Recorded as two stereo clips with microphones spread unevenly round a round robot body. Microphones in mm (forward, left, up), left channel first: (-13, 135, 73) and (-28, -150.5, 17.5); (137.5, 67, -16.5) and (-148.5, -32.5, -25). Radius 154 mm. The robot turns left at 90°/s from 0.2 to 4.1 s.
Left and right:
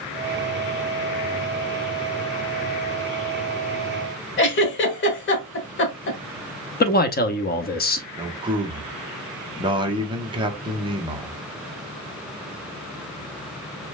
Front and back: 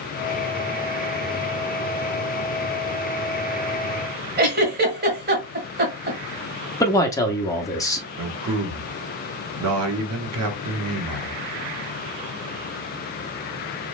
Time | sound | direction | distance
4.4 | a giggle | 140° left | 1.6 m
6.8 | a man speaking | 80° left | 0.8 m
8.2 | a man speaking | 150° right | 1.1 m